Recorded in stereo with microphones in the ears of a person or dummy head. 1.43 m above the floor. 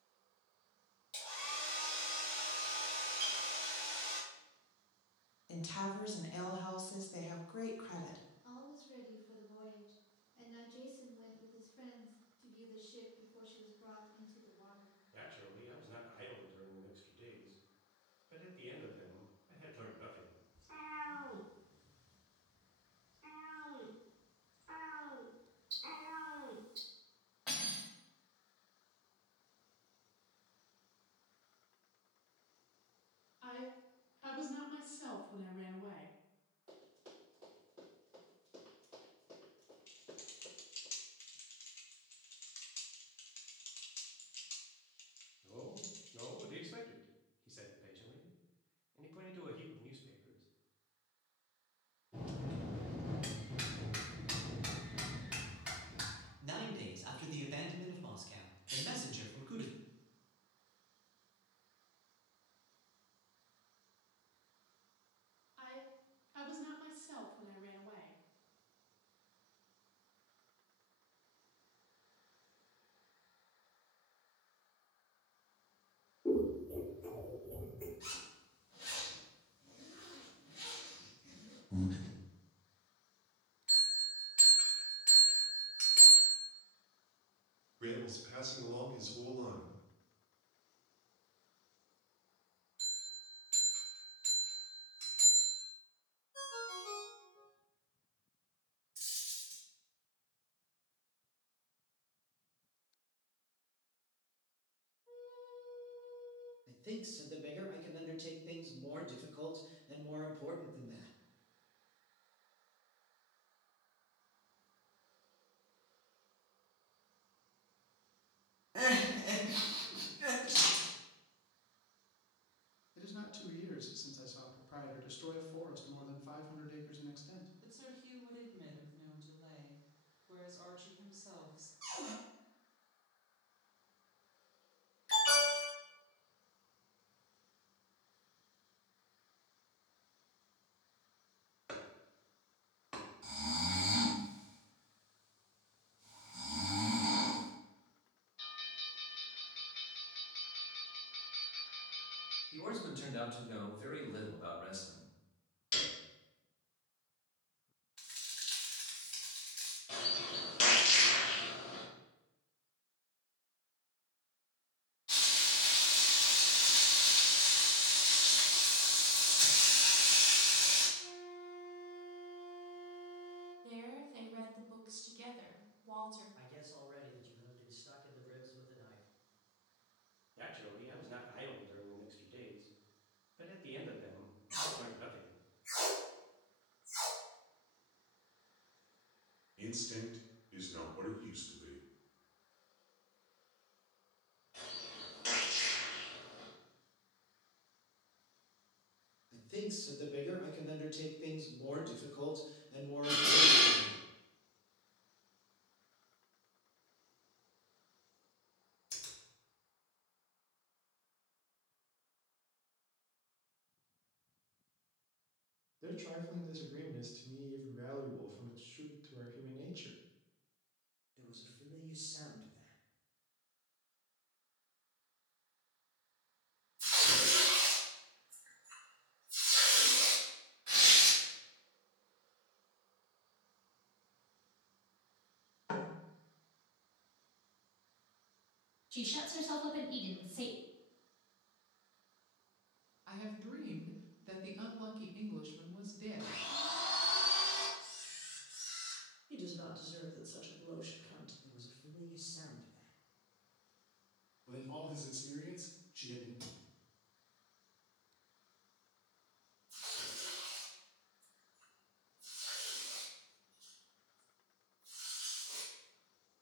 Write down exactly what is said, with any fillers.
In taverns and alehouses, they have great credit. All was ready for the voyage, and now Jason went with his friends to view the ship before she was brought into the water. Naturally, I was not idle during the next few days, but at the end of them, I had learned nothing. Ow! Ow! Ow! Ow! I, I was not myself when I ran away. No, no, what do you expect? He said impatiently, and he pointed to a heap of newspapers. Nine days after the abandonment of Moscow, the messenger from Kutuzov. I, I was not myself when I ran away. Graham is passing along his whole line. I think, said the beggar, I can undertake things more difficult and more important than that. It is not two years since I saw a proprietor destroy a forest more than five hundred acres in extent. But Sir Hugh would admit of no delay, whereas Archie himself... The oarsman turned out to know very little about wrestling. There they read the books together. Walter. I guess already that you have been stuck in the ribs with a knife. Naturally, I was not idle during the next few days, but at the end of them, I learned nothing. Instinct is not what it used to be. I think, said the beggar, I can undertake things more difficult and more important. Their trifling disagreement is to me even valuable from its truth to our human nature. There was a familiar sound to that. She shuts herself up in Eden with Satan. I have dreamed that the unlucky Englishman was dead. He does not deserve that such a blow should come to him. There was a familiar sound to that. But in all his experience, she had been...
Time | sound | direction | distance
1.1 | a hair dryer | 30° left (ahead or behind) | 1.4 m
3.2 | a clink | 50° right (ahead or behind) | 0.7 m
5.5 | a woman speaking | 70° left (ahead or behind) | 0.7 m
8.4 | a woman speaking | 45° left (ahead or behind) | 1.1 m
15.1 | a man speaking | 50° right (ahead or behind) | 1.2 m
20.5 | a cat meowing | 35° right (ahead or behind) | 1.7 m
25.7 | ticking | 35° right (ahead or behind) | 1.5 m
27.5 | cutlery clinking | 5° right (ahead or behind) | 0.5 m
33.4 | a woman speaking | 80° left | 1.2 m
36.7 | running footsteps | 35° right (ahead or behind) | 1.7 m
39.9 | typing on a keyboard | 15° left (ahead or behind) | 0.5 m
45.4 | a man speaking | 5° right (ahead or behind) | 0.5 m
52.1 | a bell | 5° right (ahead or behind) | 1.0 m
56.4 | a man speaking | 70° right (ahead or behind) | 0.8 m
58.7 | a cough | 75° right (ahead or behind) | 0.8 m
65.6 | a woman speaking | 85° right | 0.9 m
76.2 | scissors | 15° left (ahead or behind) | 0.6 m
78.0 | a zipper | 45° left (ahead or behind) | 1.5 m
81.7 | breathing | 5° left (ahead or behind) | 0.5 m
83.7 | a bell | 5° right (ahead or behind) | 0.7 m
87.8 | a man speaking | 50° right (ahead or behind) | 1.3 m
92.8 | a bell | 35° right (ahead or behind) | 1.0 m
96.3 | a ringtone | 40° left (ahead or behind) | 1.1 m
99.0 | a dropped coin | 40° right (ahead or behind) | 1.2 m
105.1 | a flute | 20° left (ahead or behind) | 1.2 m
106.7 | a man speaking | 15° right (ahead or behind) | 1.1 m
118.8 | crying | 25° right (ahead or behind) | 0.6 m
120.4 | crushing | 40° left (ahead or behind) | 1.2 m
123.0 | a man speaking | 80° left | 0.8 m
127.6 | a woman speaking | 20° right (ahead or behind) | 1.0 m
131.8 | a cupboard door | 75° right (ahead or behind) | 1.2 m
135.1 | an alarm | 65° left (ahead or behind) | 1.4 m
141.7 | chopping | 5° right (ahead or behind) | 0.8 m
143.2 | snoring | 35° right (ahead or behind) | 1.9 m
148.4 | a bell | 55° left (ahead or behind) | 0.8 m
152.5 | a man speaking | 45° left (ahead or behind) | 0.9 m
155.7 | a piano | 50° left (ahead or behind) | 1.6 m
158.0 | a crack | centre (ahead or behind) | 1.5 m
159.9 | a bird | 30° left (ahead or behind) | 0.8 m
165.1 | frying | 25° left (ahead or behind) | 1.0 m
171.0 | a flute | 70° left (ahead or behind) | 0.7 m
173.6 | a woman speaking | 55° right (ahead or behind) | 0.7 m
176.3 | a man speaking | 65° right (ahead or behind) | 1.1 m
180.4 | a man speaking | 80° right | 0.7 m
184.5 | tape being pulled | 10° left (ahead or behind) | 1.1 m
189.6 | a man speaking | 40° right (ahead or behind) | 0.9 m
194.5 | a bird | 35° left (ahead or behind) | 1.5 m
199.3 | a man speaking | 60° left (ahead or behind) | 1.0 m
203.0 | dishes clattering | 5° right (ahead or behind) | 0.9 m
208.9 | a finger snap | 60° left (ahead or behind) | 1.0 m
215.8 | a man speaking | 20° right (ahead or behind) | 0.9 m
221.2 | a man speaking | 35° right (ahead or behind) | 0.7 m
226.8 | tearing paper | 15° right (ahead or behind) | 0.8 m
230.7 | tearing paper | 40° right (ahead or behind) | 1.6 m
235.7 | knocking | 60° left (ahead or behind) | 0.6 m
238.9 | a woman speaking | 50° right (ahead or behind) | 1.4 m
243.1 | a woman speaking | 70° right (ahead or behind) | 0.8 m
246.2 | a blender | 30° left (ahead or behind) | 1.8 m
247.8 | a camera shutter | 15° left (ahead or behind) | 1.4 m
249.3 | a woman speaking | 55° right (ahead or behind) | 1.6 m
251.4 | a man speaking | 70° left (ahead or behind) | 0.6 m
254.5 | a man speaking | 50° left (ahead or behind) | 1.2 m
256.4 | a thud | 50° right (ahead or behind) | 1.1 m
259.7 | tearing paper | 35° right (ahead or behind) | 1.3 m